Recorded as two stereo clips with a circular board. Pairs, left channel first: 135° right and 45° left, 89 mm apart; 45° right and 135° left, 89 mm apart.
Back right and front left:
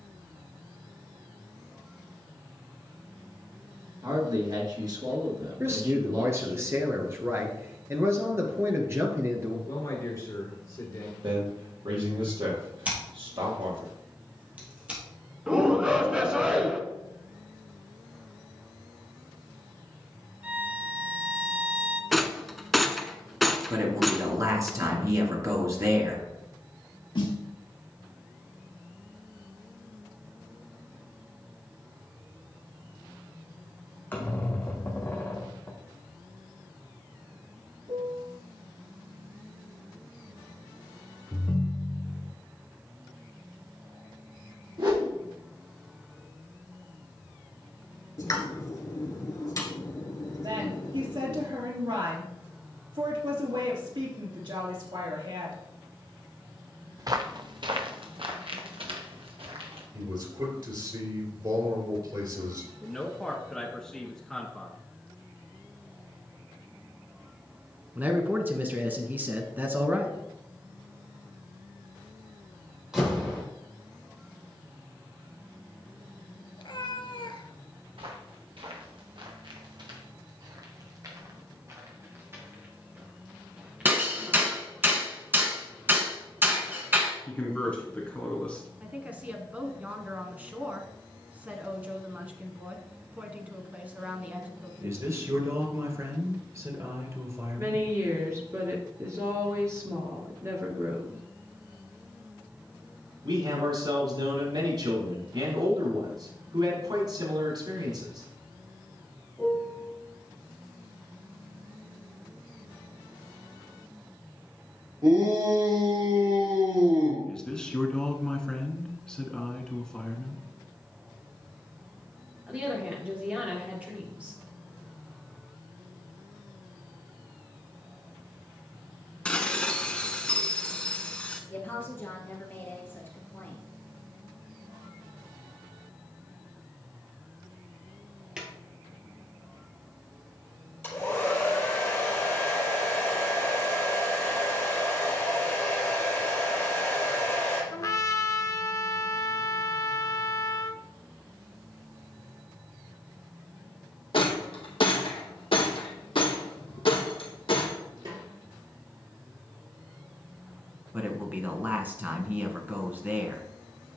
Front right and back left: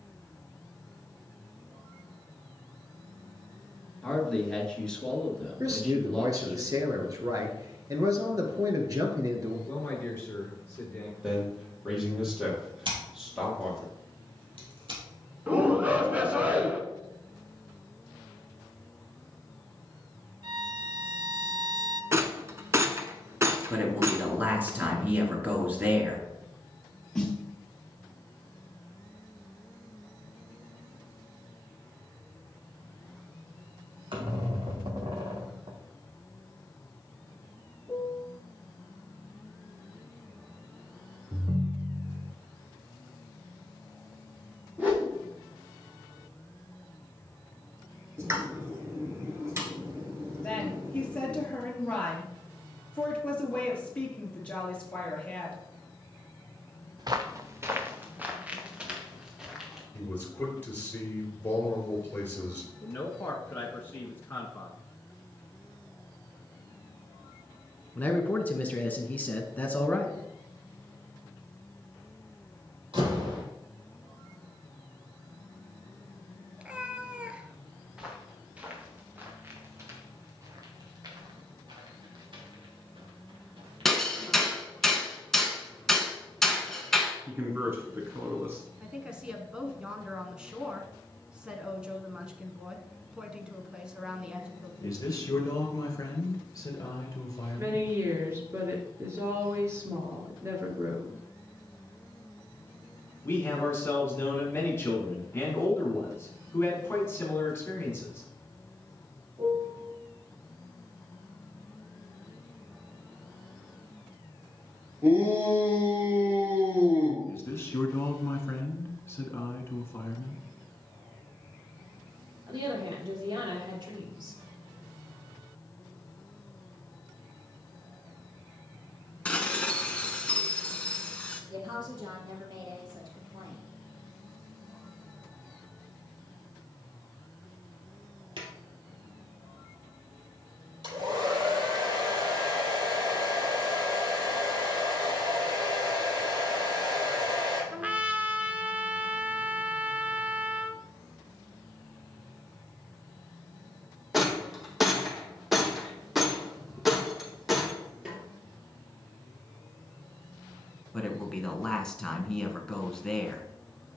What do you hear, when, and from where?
4.0 s a man speaking: 35° left, 2 m
5.6 s a man speaking: 100° left, 1.8 m
9.7 s a man speaking: 100° right, 1.7 m
11.2 s a man speaking: 50° left, 3.5 m
12.8 s scissors: 120° left, 3 m
15.5 s a shout: 100° left, 1.0 m
20.4 s a violin: 115° left, 0.5 m
22.1 s a rattle: 135° left, 0.7 m
23.7 s a man speaking: 75° left, 2 m
27.1 s a snare drum: 125° right, 1.7 m
34.1 s a squeak: 155° left, 1.6 m
37.9 s a piano: 25° left, 0.7 m
41.3 s a ringtone: 150° left, 0.5 m
44.8 s a whoosh: 65° left, 4.5 m
48.2 s a pop: 175° right, 1.4 m
50.4 s a woman speaking: 30° left, 3 m
57.0 s footsteps: 95° left, 1.1 m; by 59.8 s 50° left, 3 m
59.9 s a man speaking: 25° left, 3 m
62.8 s a man speaking: 50° right, 1.1 m
68.0 s a man speaking: 5° left, 1.2 m
72.9 s a door slam: 130° left, 4 m
76.6 s a cat meowing: 150° right, 0.6 m
77.9 s footsteps: 55° left, 3 m; by 84.8 s 130° left, 4.5 m
83.8 s hammering: 35° left, 1.4 m
87.3 s a man speaking: 165° left, 1.1 m
88.8 s a woman speaking: 75° left, 1.1 m
94.8 s a man speaking: 5° right, 1.9 m
97.6 s a woman speaking: 90° left, 2.5 m
103.2 s a man speaking: 20° left, 4.5 m
109.4 s a piano: 140° left, 3.5 m
115.0 s a shout: 75° left, 3.5 m
117.2 s a man speaking: 60° right, 1.3 m
122.5 s a woman speaking: 120° left, 3 m
129.2 s dishes clattering: 85° right, 0.9 m
131.5 s a woman speaking: 165° left, 2.5 m
138.4 s a drawer: 125° left, 2 m
140.8 s a hair dryer: 160° left, 4.5 m
147.7 s a trumpet: 160° right, 0.6 m
154.1 s a rattle: 135° right, 1.4 m
158.1 s a snare drum: 55° left, 3 m
160.9 s a man speaking: 25° left, 1.2 m